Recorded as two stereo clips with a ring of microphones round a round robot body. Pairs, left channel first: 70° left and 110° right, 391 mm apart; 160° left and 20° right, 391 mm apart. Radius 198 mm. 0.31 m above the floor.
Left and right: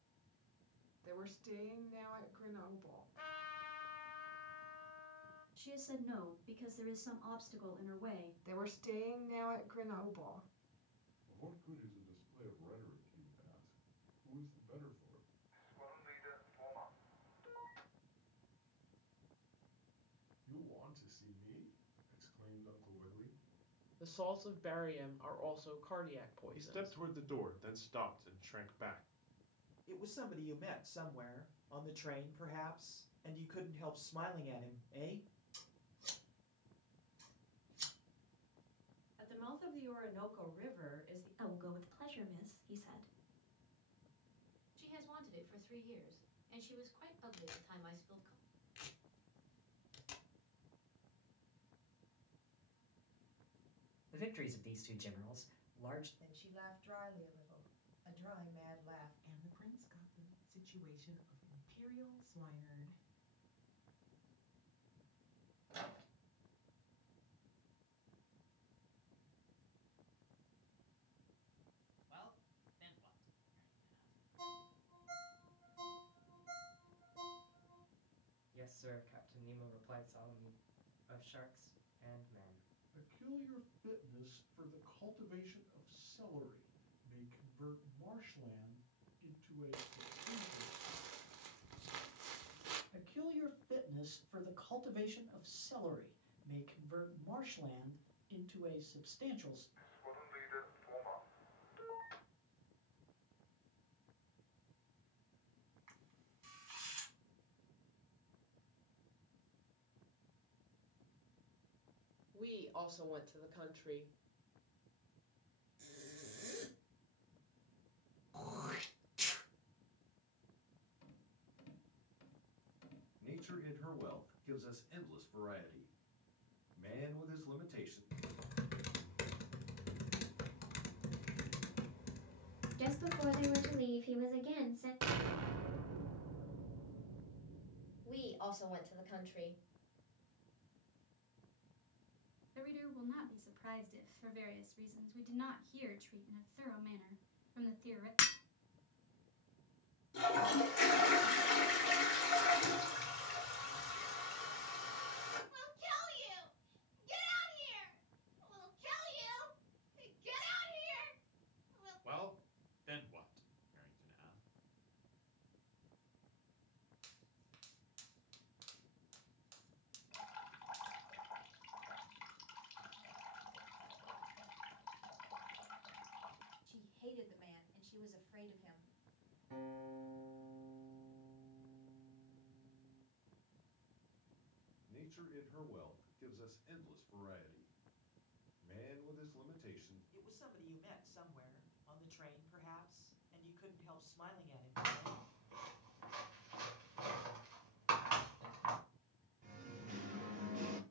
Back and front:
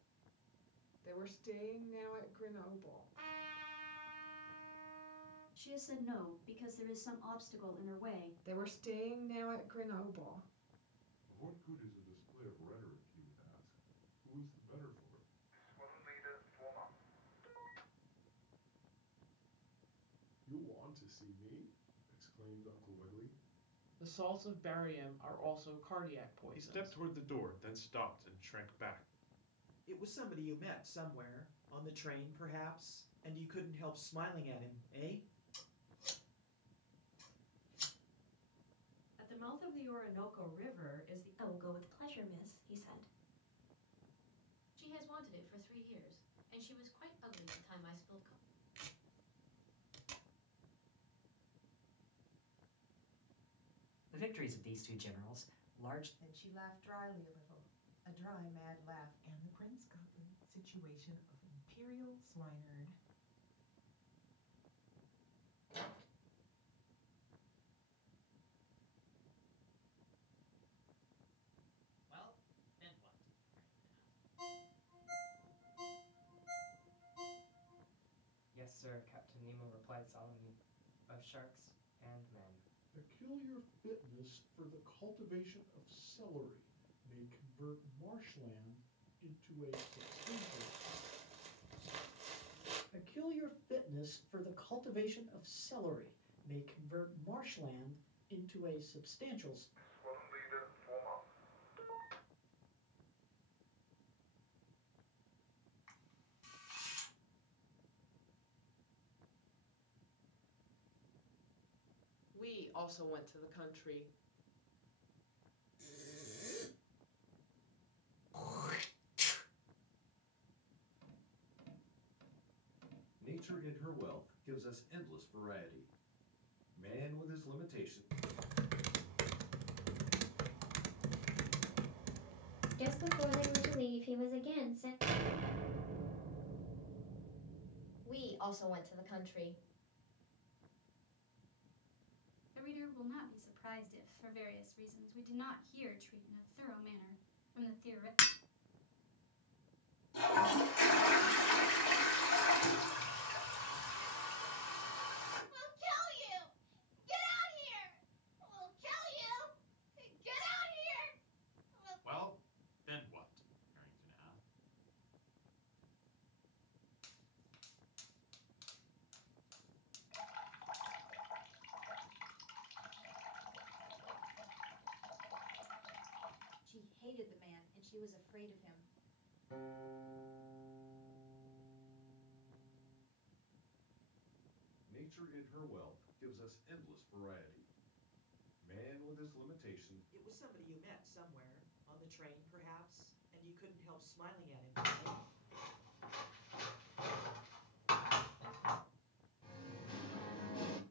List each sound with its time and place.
1.0 s a woman speaking: 145° right, 1.2 m
3.1 s a trumpet: 35° left, 1.6 m
5.6 s a woman speaking: 160° right, 1.8 m
8.4 s a woman speaking: 90° right, 1.1 m
11.3 s a man speaking: 155° right, 1.6 m
15.5 s a man speaking: 135° right, 2.5 m
20.5 s a man speaking: 125° right, 3.5 m
24.0 s a woman speaking: 20° right, 0.9 m
26.6 s a man speaking: straight behind, 1.0 m
29.9 s a man speaking: 135° left, 1.0 m
35.5 s scissors: 175° right, 1.9 m
39.2 s a woman speaking: 150° right, 2.5 m
41.4 s a woman speaking: 160° right, 1.8 m
44.8 s a woman speaking: 155° right, 2.5 m
47.3 s tearing paper: 25° left, 0.8 m
54.1 s a man speaking: 145° left, 1.5 m
56.2 s a woman speaking: straight behind, 2.5 m
59.2 s a woman speaking: 175° right, 2 m
65.7 s a microwave: 125° right, 1.6 m
72.1 s a man speaking: 140° right, 3 m
74.4 s a ringtone: 155° right, 1.8 m
78.5 s a man speaking: 165° right, 2.5 m
82.9 s a man speaking: 140° right, 2.5 m
89.7 s crumpling: 95° right, 0.6 m
92.9 s a man speaking: 140° right, 2.5 m
99.8 s a man speaking: 20° left, 1.6 m
105.9 s a camera shutter: 155° right, 2.5 m
112.3 s a woman speaking: 175° left, 1.1 m
115.8 s a zipper: 135° right, 1.9 m
118.3 s throat clearing: 160° left, 0.9 m
121.0 s a rattle: 30° left, 0.9 m
123.2 s a man speaking: 150° right, 3 m
128.1 s typing on a keyboard: straight ahead, 0.6 m
132.8 s a woman speaking: 140° right, 1.3 m
135.0 s an explosion: 85° right, 0.6 m
138.1 s a woman speaking: 135° left, 1.8 m
142.6 s a woman speaking: 165° right, 1.8 m
148.2 s breaking glass: 125° left, 0.9 m
150.1 s a toilet flushing: 125° left, 1.7 m
155.5 s a shout: 160° right, 3 m
162.0 s a man speaking: 170° right, 1.6 m
167.0 s a pop: 150° right, 1.2 m
170.1 s dripping: 105° left, 2 m
176.7 s a woman speaking: 130° right, 2.5 m
179.5 s a guitar: 145° right, 2.5 m
184.9 s a man speaking: 140° left, 1.5 m
190.1 s a man speaking: 15° left, 1.5 m
194.8 s scissors: 140° right, 2 m
199.4 s singing: 145° right, 0.8 m